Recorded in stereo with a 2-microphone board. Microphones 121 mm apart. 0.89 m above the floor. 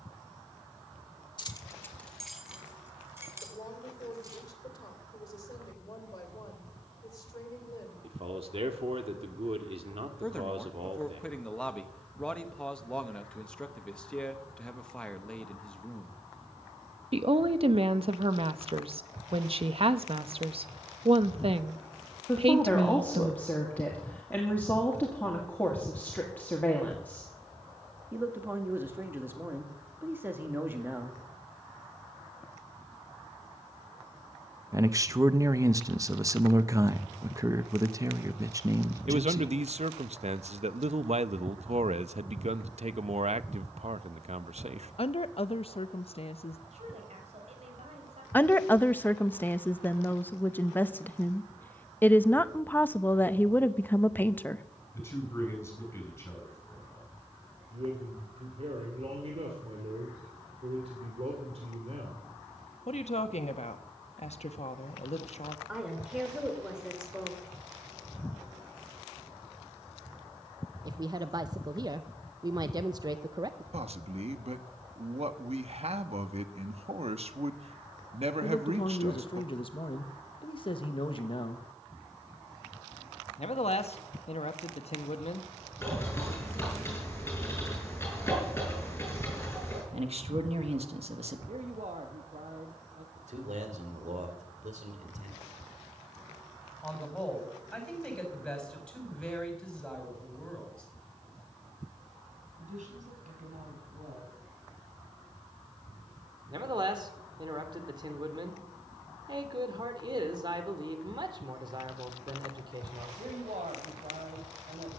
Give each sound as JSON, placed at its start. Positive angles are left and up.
{"t": 1.4, "sound": "keys jangling", "side_deg": 40, "distance_m": 1.2}
{"t": 3.4, "sound": "a woman speaking", "side_deg": 30, "distance_m": 3.0}
{"t": 8.0, "sound": "a man speaking", "side_deg": -55, "distance_m": 1.8}
{"t": 10.2, "sound": "a man speaking", "side_deg": 10, "distance_m": 1.3}
{"t": 17.1, "sound": "a woman speaking", "side_deg": -50, "distance_m": 0.8}
{"t": 22.3, "sound": "a woman speaking", "side_deg": 15, "distance_m": 2.0}
{"t": 28.1, "sound": "a man speaking", "side_deg": -15, "distance_m": 2.0}
{"t": 34.7, "sound": "a man speaking", "side_deg": -25, "distance_m": 0.7}
{"t": 39.0, "sound": "a man speaking", "side_deg": -60, "distance_m": 0.5}
{"t": 45.0, "sound": "a woman speaking", "side_deg": 55, "distance_m": 0.6}
{"t": 46.7, "sound": "a woman speaking", "side_deg": -65, "distance_m": 4.0}
{"t": 48.3, "sound": "a woman speaking", "side_deg": 15, "distance_m": 0.6}
{"t": 54.9, "sound": "a man speaking", "side_deg": 20, "distance_m": 6.0}
{"t": 57.7, "sound": "a man speaking", "side_deg": -55, "distance_m": 2.5}
{"t": 62.9, "sound": "a woman speaking", "side_deg": 65, "distance_m": 1.0}
{"t": 65.7, "sound": "a woman speaking", "side_deg": -5, "distance_m": 2.5}
{"t": 70.8, "sound": "a woman speaking", "side_deg": -35, "distance_m": 0.6}
{"t": 73.7, "sound": "a man speaking", "side_deg": -55, "distance_m": 1.1}
{"t": 78.4, "sound": "a man speaking", "side_deg": 45, "distance_m": 1.2}
{"t": 83.4, "sound": "a man speaking", "side_deg": 60, "distance_m": 1.0}
{"t": 85.8, "sound": "a bird", "side_deg": 20, "distance_m": 7.0}
{"t": 89.9, "sound": "a man speaking", "side_deg": -55, "distance_m": 1.6}
{"t": 91.5, "sound": "a man speaking", "side_deg": -70, "distance_m": 1.0}
{"t": 93.2, "sound": "a man speaking", "side_deg": -75, "distance_m": 3.0}
{"t": 96.8, "sound": "a man speaking", "side_deg": 10, "distance_m": 4.5}
{"t": 102.6, "sound": "a woman speaking", "side_deg": -85, "distance_m": 5.5}
{"t": 106.5, "sound": "a man speaking", "side_deg": -35, "distance_m": 2.0}
{"t": 113.2, "sound": "a man speaking", "side_deg": -75, "distance_m": 4.0}